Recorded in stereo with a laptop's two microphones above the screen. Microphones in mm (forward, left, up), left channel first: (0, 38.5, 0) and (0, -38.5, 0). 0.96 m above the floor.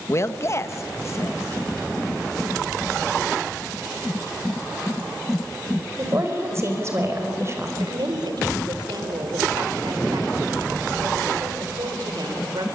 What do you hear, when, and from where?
0.1 s a man speaking: 40° left (ahead or behind), 1.2 m
6.0 s a woman speaking: 40° right (ahead or behind), 4.5 m
7.8 s a woman speaking: 70° right (ahead or behind), 3 m